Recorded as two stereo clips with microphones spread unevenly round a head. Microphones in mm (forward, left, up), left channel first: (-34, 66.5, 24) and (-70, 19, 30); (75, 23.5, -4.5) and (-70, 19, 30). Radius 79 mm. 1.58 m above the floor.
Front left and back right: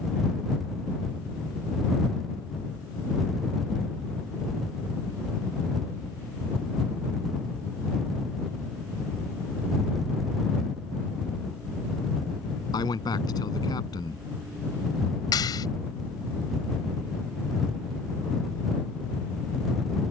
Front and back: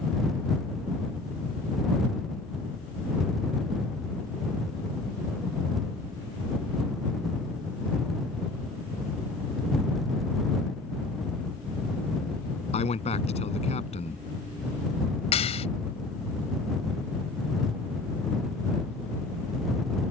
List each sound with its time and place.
12.7 s a man speaking: 50° left
15.3 s a clap: 55° left